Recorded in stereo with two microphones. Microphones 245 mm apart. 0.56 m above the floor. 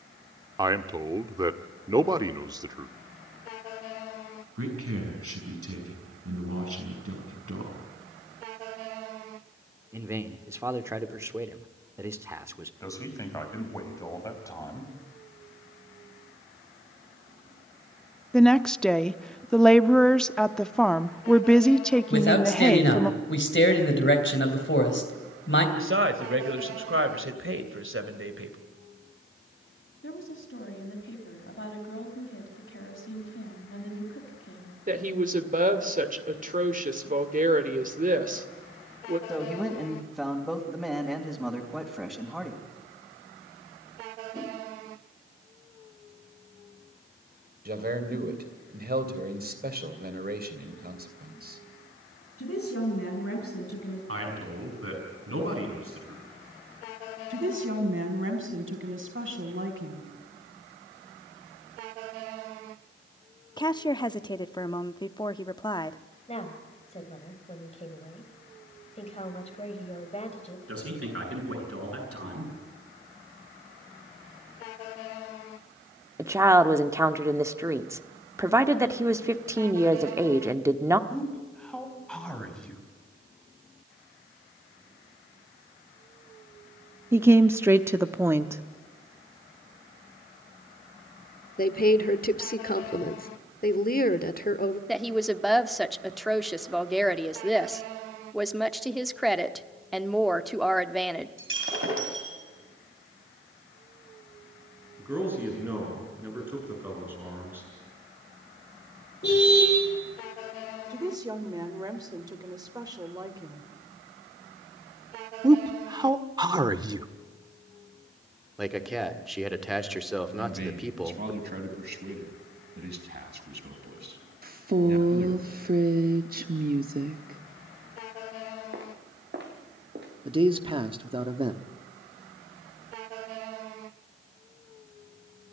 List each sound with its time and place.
0.6 s a man speaking: 15° right (ahead or behind), 1.0 m
4.6 s a man speaking: 80° right, 6.5 m
9.9 s a man speaking: 10° right (ahead or behind), 1.1 m
12.8 s a man speaking: 15° left (ahead or behind), 4 m
18.3 s a woman speaking: 5° left (ahead or behind), 0.6 m
22.1 s a man speaking: 55° left (ahead or behind), 3 m
25.8 s a man speaking: 60° right (ahead or behind), 2.5 m
30.0 s a woman speaking: 60° left (ahead or behind), 4.5 m
34.9 s a woman speaking: 35° right (ahead or behind), 2.0 m
39.3 s a man speaking: 5° right (ahead or behind), 2.5 m
44.3 s a whoosh: 20° right (ahead or behind), 3 m
47.6 s a man speaking: 40° right (ahead or behind), 3 m
52.4 s a woman speaking: 75° left (ahead or behind), 5.5 m
54.1 s a man speaking: 75° right (ahead or behind), 6 m
57.3 s a woman speaking: 60° right (ahead or behind), 4.5 m
63.6 s a woman speaking: 20° left (ahead or behind), 0.7 m
66.3 s a woman speaking: 25° left (ahead or behind), 3.5 m
70.7 s a man speaking: 75° right (ahead or behind), 8 m
76.2 s a woman speaking: 10° right (ahead or behind), 1.1 m
81.1 s a man speaking: 5° left (ahead or behind), 4.5 m
87.1 s a woman speaking: 10° right (ahead or behind), 0.7 m
91.6 s a woman speaking: 40° left (ahead or behind), 1.2 m
94.9 s a woman speaking: centre (ahead or behind), 0.9 m
101.4 s breaking glass: 60° right (ahead or behind), 7.5 m
105.0 s a man speaking: 10° right (ahead or behind), 7 m
109.2 s a car horn: 45° left (ahead or behind), 8 m
110.9 s a woman speaking: 15° right (ahead or behind), 2 m
115.4 s a man speaking: 15° right (ahead or behind), 1.2 m
118.6 s a man speaking: centre (ahead or behind), 1.8 m
120.4 s a man speaking: 45° right (ahead or behind), 4 m
124.4 s a woman speaking: 40° right (ahead or behind), 0.9 m
128.7 s footsteps: 50° right (ahead or behind), 3.5 m; by 130.1 s 45° right (ahead or behind), 4.5 m
130.2 s a man speaking: 20° right (ahead or behind), 1.1 m